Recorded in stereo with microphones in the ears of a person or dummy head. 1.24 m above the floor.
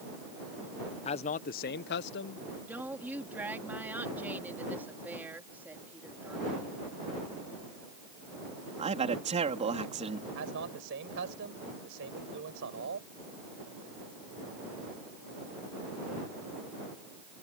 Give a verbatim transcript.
Has not the same custom? Don't you drag my Aunt Jane into this affair, said Peter firmly. I've had a terrible accident. Has not the same custom, the same influence on all?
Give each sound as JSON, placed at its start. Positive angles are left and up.
{"t": 1.1, "sound": "a man speaking", "side_deg": 25}
{"t": 2.7, "sound": "a woman speaking", "side_deg": -10}
{"t": 8.8, "sound": "a man speaking", "side_deg": -35}
{"t": 10.3, "sound": "a man speaking", "side_deg": -70}